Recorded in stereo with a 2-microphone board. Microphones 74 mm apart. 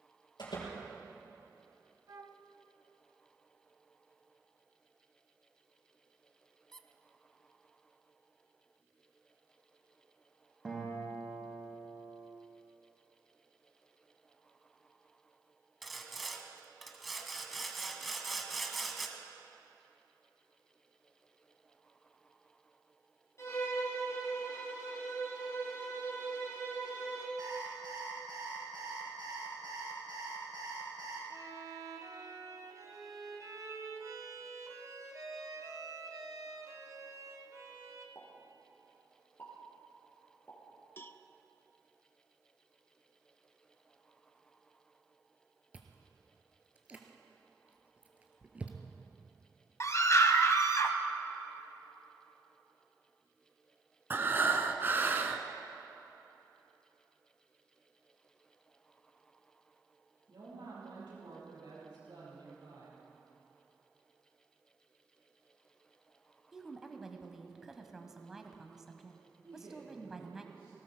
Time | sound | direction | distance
0.4 | a door slam | 75° left (ahead or behind) | 4.5 m
2.1 | a flute | 60° right (ahead or behind) | 0.8 m
6.7 | a squeak | 5° left (ahead or behind) | 0.6 m
10.7 | a guitar | 5° right (ahead or behind) | 4 m
15.8 | sawing | centre (ahead or behind) | 1.4 m
23.4 | a violin | 40° left (ahead or behind) | 3.5 m
27.4 | an alarm clock | 65° right (ahead or behind) | 6 m
31.3 | a violin | 50° right (ahead or behind) | 1.6 m
38.1 | a pop | 30° left (ahead or behind) | 4.5 m
41.0 | a cowbell | 30° left (ahead or behind) | 0.5 m
45.7 | chewing | 20° right (ahead or behind) | 1.6 m
49.8 | a scream | 40° left (ahead or behind) | 1.4 m
54.1 | breathing | 30° right (ahead or behind) | 1.0 m
60.3 | a woman speaking | 80° right | 7.5 m
66.5 | a woman speaking | 5° right (ahead or behind) | 1.4 m
69.4 | a woman speaking | 60° right (ahead or behind) | 5 m